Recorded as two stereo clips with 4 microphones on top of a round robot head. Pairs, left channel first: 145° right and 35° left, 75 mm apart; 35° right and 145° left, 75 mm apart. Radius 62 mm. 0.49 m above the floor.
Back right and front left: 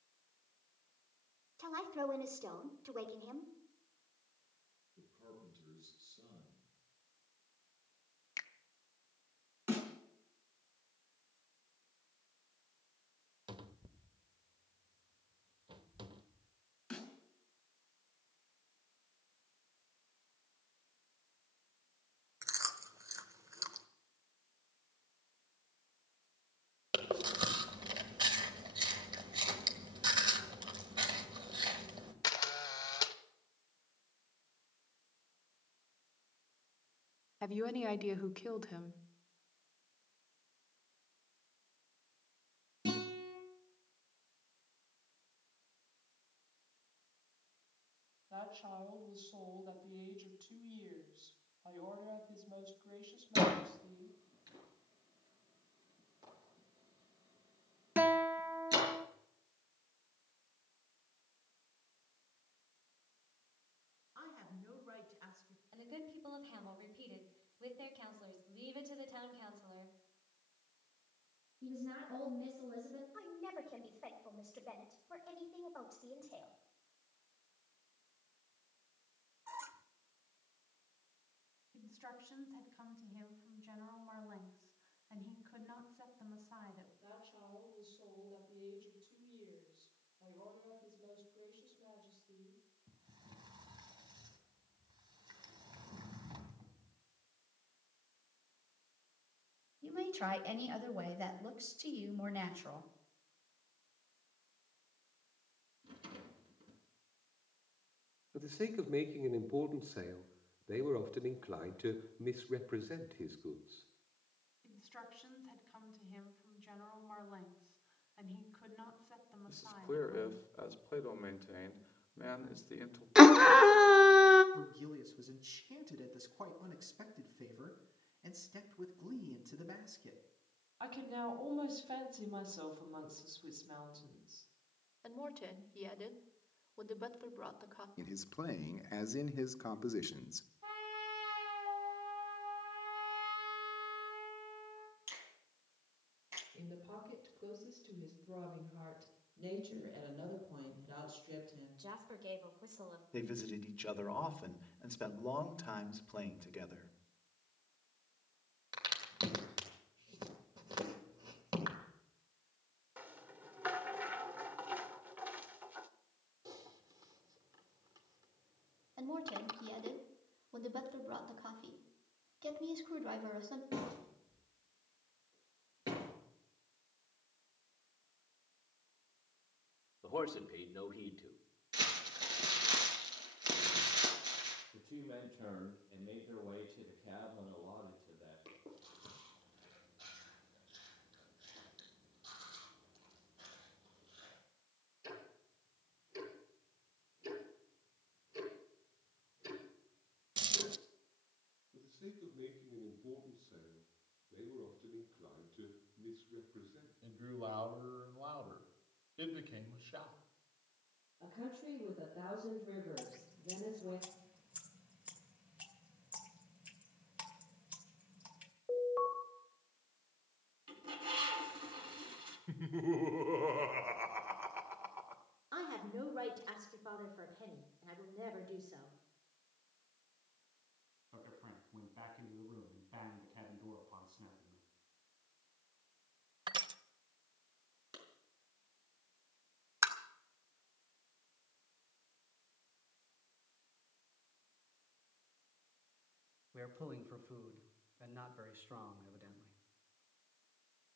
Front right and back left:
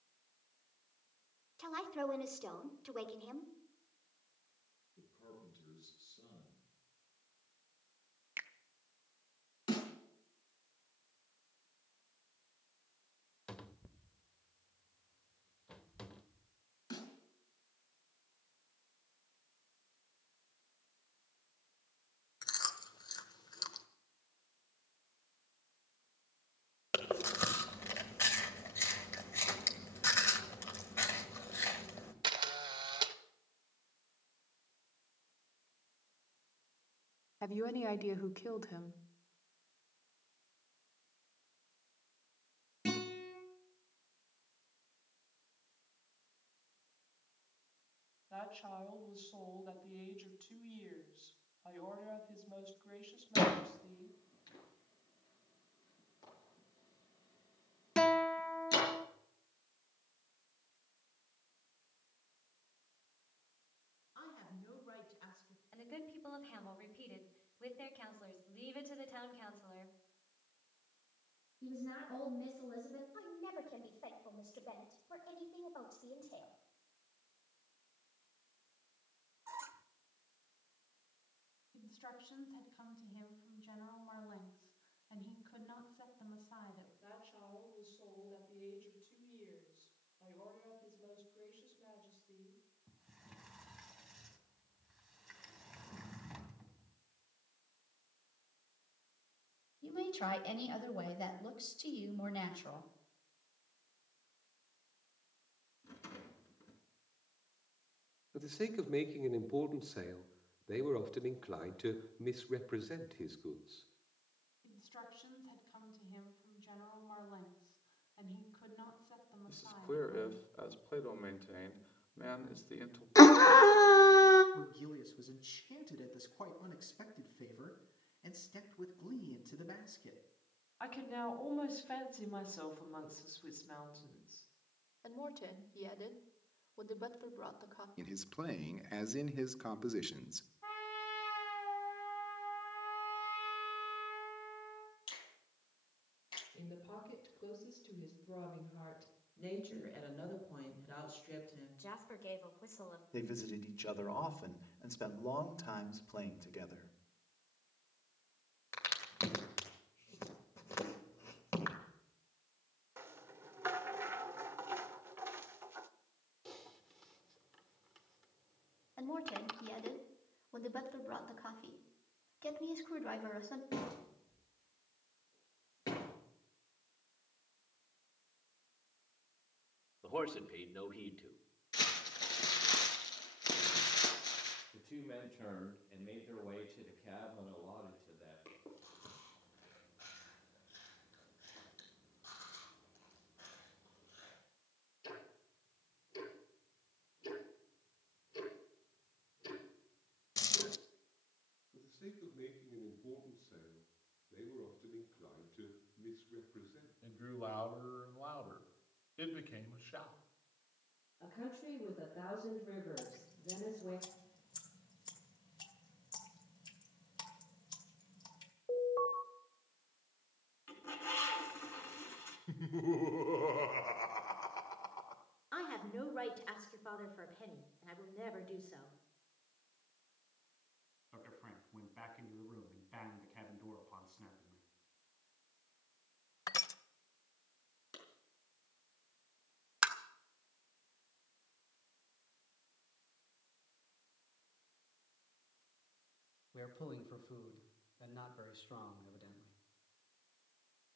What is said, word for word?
Shall I throw in a stone to waken him? The carpenter's son. Have you any idea who killed him? That child was sold at the age of two years, by order of His Most Gracious Majesty. I have no right to ask your... And the good people of Hamel repeated, with their counselors, leave it to the town councillor. He was not old Miss Elizabeth. I never can be thankful, Mister Bennet, for anything about the entail. Instructions had come to him from General Marlanx, and he could not set them aside. That child was sold at the age of two years, by order of His Most Gracious Majesty. You may try any other way that looks to you more natural. For the sake of making an important sale, they were often inclined to misrepresent his goods. Instructions had come to him from General Marlanx, and he could not set them aside. This is clear if, as Plato maintained, man is the intellect. Virgilius was enchanted at this quite unexpected favor, and stepped with glee into the basket. I can now almost fancy myself amongst the Swiss mountains. And Morton, he added, when the butler brought the coffee. In his playing, as in his compositions. In the pocket closest to his throbbing heart, nature at another point had outstripped him. Jasper gave a whistle of... They visited each other often and spent long times playing together. And Morton, he added, when the butler brought the coffee, get me a screwdriver or something. The horse had paid no heed to. The two men turned and made their way to the cabin allotted to them. For the sake of making an important sale, they were often inclined to misrepresent. It grew louder and louder. It became a shout. A country with a thousand rivers, Venezuela. I have no right to ask your father for a penny, and I will never do so. Doctor Frank went back into the room and banged the cabin door upon snapping it. We are pulling for food, and not very strong, evidently.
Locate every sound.
1.6 s a woman speaking: 60° left, 1.9 m
5.0 s a man speaking: straight ahead, 8.5 m
8.4 s a finger snap: 160° right, 0.8 m
9.7 s a snare drum: 25° right, 5.5 m
13.5 s a cupboard door: 45° left, 0.7 m
16.9 s a snare drum: 65° right, 4 m
22.4 s chewing: 15° right, 1.2 m
26.9 s chewing: 25° left, 1.7 m
32.2 s a camera shutter: 175° left, 0.8 m
37.4 s a woman speaking: 70° right, 1.2 m
42.9 s a guitar: 50° left, 10 m
48.3 s a woman speaking: 45° left, 4 m
53.4 s a door slam: straight ahead, 7 m
58.0 s a guitar: 30° left, 0.8 m
64.2 s a woman speaking: 10° right, 6 m
65.7 s a woman speaking: 35° left, 3.5 m
71.6 s a woman speaking: 15° left, 7.5 m
73.1 s a woman speaking: 55° right, 2.5 m
79.5 s a squeak: 90° left, 0.9 m
81.7 s a woman speaking: 15° right, 4 m
87.0 s a woman speaking: 35° left, 10 m
92.9 s a sliding door: 60° left, 2.5 m
99.8 s a woman speaking: 20° right, 3 m
105.8 s a rattle: 20° left, 2.5 m
108.3 s a man speaking: 65° left, 1.4 m
114.6 s a woman speaking: 50° right, 4.5 m
119.5 s a man speaking: 90° right, 1.8 m
123.2 s a scream: 45° right, 1.1 m
124.5 s a man speaking: 5° right, 3.5 m
130.8 s a woman speaking: 35° left, 3 m
135.0 s a woman speaking: 70° right, 2 m
138.0 s a man speaking: 130° right, 1.0 m
140.6 s a trumpet: 30° left, 4.5 m
145.1 s a finger snap: 20° right, 3 m
146.5 s a woman speaking: straight ahead, 9 m
149.4 s a woman speaking: 35° left, 7 m
151.8 s a woman speaking: 20° left, 2 m
153.1 s a man speaking: 75° right, 2 m
158.7 s a crack: 20° left, 2.5 m
163.0 s a rattle: 95° left, 0.9 m
166.4 s typing on a keyboard: 50° left, 1.8 m
169.0 s a woman speaking: 30° left, 3.5 m
173.7 s a door slam: 5° left, 6 m
180.0 s a man speaking: 100° right, 1.5 m
181.7 s crumpling: straight ahead, 3.5 m
184.7 s a man speaking: 50° left, 9.5 m
188.4 s chewing: 30° left, 5.5 m
195.0 s ticking: 10° right, 8.5 m
200.4 s a dropped coin: 15° left, 0.6 m
201.7 s a man speaking: 20° left, 6.5 m
207.0 s a man speaking: 30° left, 2 m
211.2 s a woman speaking: 20° left, 9 m
213.0 s dripping: 35° right, 2 m
218.7 s an alarm: 55° right, 4 m
220.7 s a bird: 30° left, 3 m
222.5 s laughter: 20° right, 2 m
225.5 s a woman speaking: 40° left, 2 m
231.1 s a man speaking: 55° left, 4 m
236.5 s crushing: 15° left, 0.6 m
237.9 s a clap: straight ahead, 4.5 m
239.8 s tapping: 75° left, 1.7 m
246.5 s a man speaking: 25° right, 2 m